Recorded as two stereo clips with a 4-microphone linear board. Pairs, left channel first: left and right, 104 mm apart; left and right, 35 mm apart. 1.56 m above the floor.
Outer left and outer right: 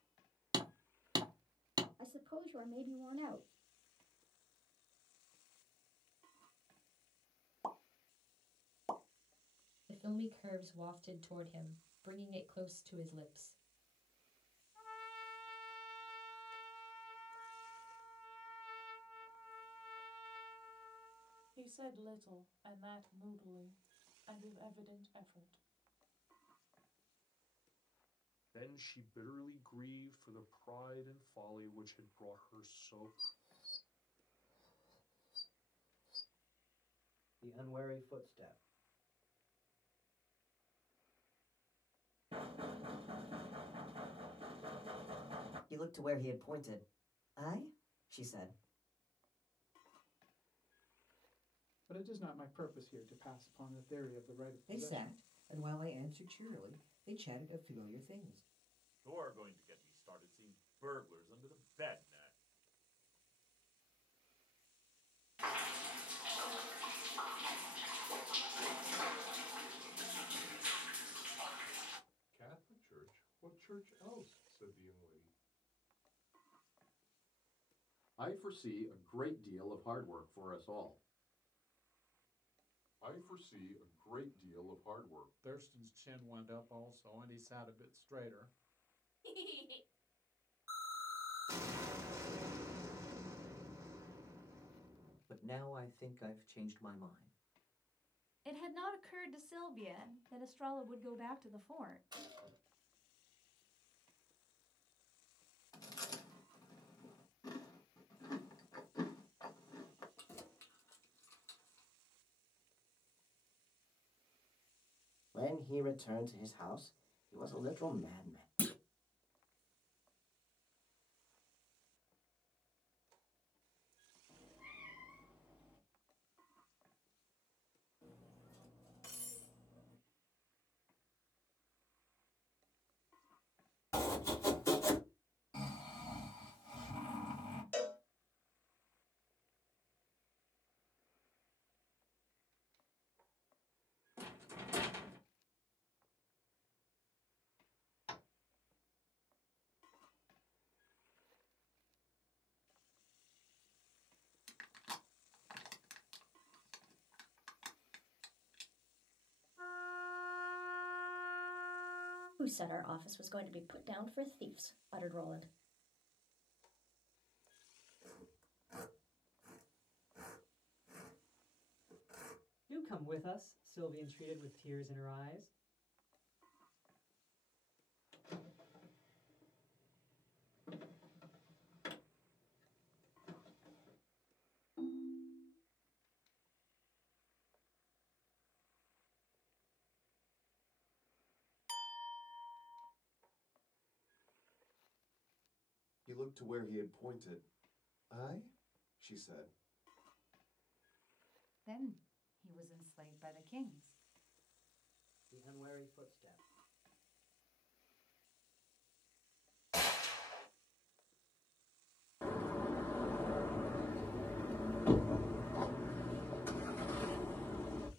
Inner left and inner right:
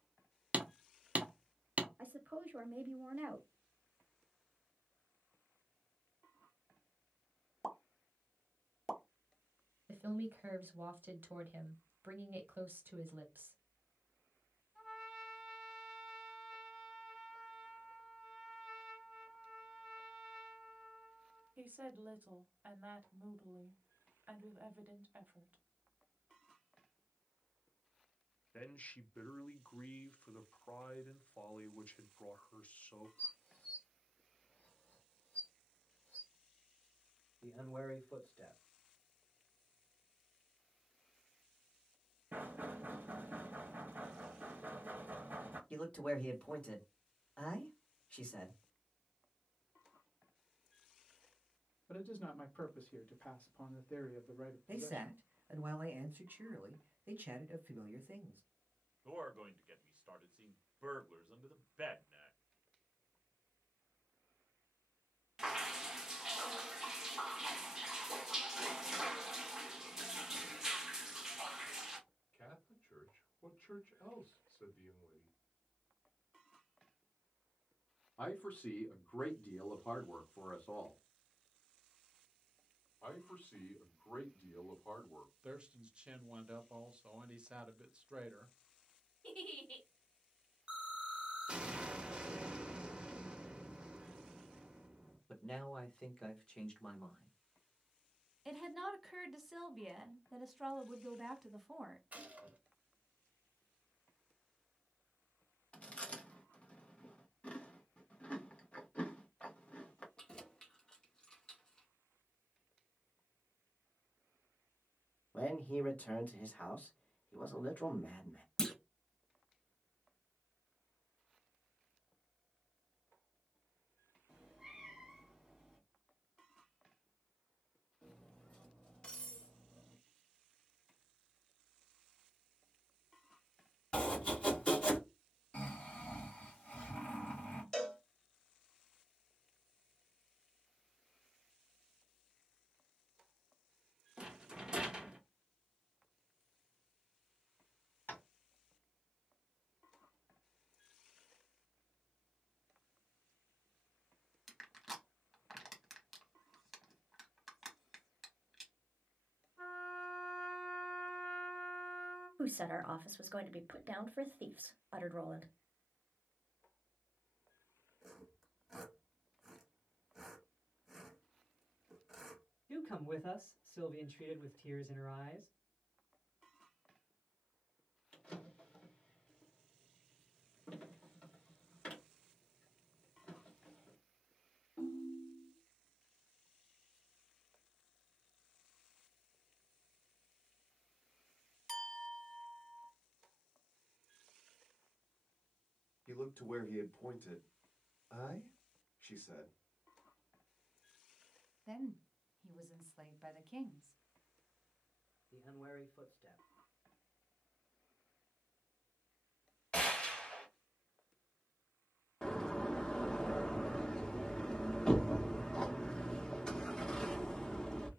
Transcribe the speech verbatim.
I suppose you are maybe worn out. The filmy curves wafted toward him, bringing it close to his lips. He said little, and that moodily, and with evident effort. Then she bitterly grieved for the pride and folly which had brought her so. The unwary footstep. He looked to where he had pointed. "I?" she said. But it is not my purpose here to pass upon the theory of the right of possession. They sat, and while I answered cheerily, they chatted of familiar things. You're going to get me started seeing burglars under the bed next. Catholic Church? What church else? Said the young lady. I foresee a great deal of hard work for us all. I foresee a great deal of hard work. Thurston's chin went up also, and he sat a bit straighter. But now I think I've changed my mind. It had not occurred to Sylvia that Estrella would go back to the fort. When he returned to his house, he was a literal madman. Who said our office was going to be put down for thieves? Uttered Roland. Do come with us, Sylvia entreated with tears in her eyes. He looked to where he had pointed. "I?" she said. Then he was enslaved by the kings. The unwary footstep.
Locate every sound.
0.5 s hammering: 45° right (ahead or behind), 0.5 m
2.0 s a woman speaking: 60° right (ahead or behind), 0.8 m
7.6 s a pop: 5° left (ahead or behind), 0.7 m
9.9 s a woman speaking: 85° right, 0.9 m
14.8 s a trumpet: 10° left (ahead or behind), 1.0 m
21.6 s a woman speaking: 60° right (ahead or behind), 0.8 m
28.5 s a man speaking: 45° left (ahead or behind), 0.6 m
33.2 s dishes clattering: 50° left (ahead or behind), 1.5 m
37.4 s a man speaking: 50° left (ahead or behind), 1.6 m
42.3 s knocking: 75° right (ahead or behind), 0.9 m
45.7 s a man speaking: 40° left (ahead or behind), 1.4 m
51.9 s a man speaking: 45° left (ahead or behind), 1.2 m
54.7 s a man speaking: 75° right (ahead or behind), 0.9 m
59.0 s a man speaking: 35° right (ahead or behind), 0.7 m
65.4 s dripping: 10° right (ahead or behind), 0.8 m
72.3 s a man speaking: 60° left (ahead or behind), 1.5 m
78.2 s a man speaking: 50° left (ahead or behind), 0.7 m
83.0 s a man speaking: 55° left (ahead or behind), 1.6 m
85.4 s a man speaking: 30° right (ahead or behind), 0.7 m
89.2 s a giggle: 35° left (ahead or behind), 1.2 m
90.7 s an explosion: 25° right (ahead or behind), 0.9 m
95.3 s a man speaking: 30° left (ahead or behind), 1.2 m
98.5 s a woman speaking: 5° right (ahead or behind), 0.8 m
102.1 s a gunshot: 45° right (ahead or behind), 1.0 m
105.7 s chewing: 40° left (ahead or behind), 1.0 m
110.2 s keys jangling: 30° left (ahead or behind), 0.9 m
115.3 s a man speaking: 55° left (ahead or behind), 1.2 m
118.6 s a clunk: 15° left (ahead or behind), 0.5 m
124.3 s a cat meowing: 10° right (ahead or behind), 1.3 m
128.0 s cutlery clinking: 30° left (ahead or behind), 1.4 m
133.9 s chopping: 30° left (ahead or behind), 1.8 m
135.5 s snoring: 50° left (ahead or behind), 1.7 m
137.7 s a cowbell: 20° left (ahead or behind), 1.4 m
144.2 s a rattle: 25° right (ahead or behind), 0.8 m
148.1 s tapping: 75° left (ahead or behind), 1.1 m
154.5 s crushing: centre (ahead or behind), 1.1 m
159.6 s a trumpet: 20° left (ahead or behind), 2.0 m
162.4 s a woman speaking: 65° right (ahead or behind), 0.6 m
168.0 s sawing: 5° right (ahead or behind), 1.1 m
172.7 s a man speaking: 60° left (ahead or behind), 1.9 m
178.1 s a drawer: 35° left (ahead or behind), 1.7 m
184.8 s a ringtone: 30° left (ahead or behind), 1.5 m
191.7 s a clink: 10° left (ahead or behind), 1.1 m
196.1 s a man speaking: 65° left (ahead or behind), 1.2 m
201.7 s a woman speaking: 10° right (ahead or behind), 0.7 m
205.3 s a man speaking: 65° left (ahead or behind), 1.0 m
209.7 s a gunshot: 35° left (ahead or behind), 1.5 m
212.2 s a door slam: 20° left (ahead or behind), 0.8 m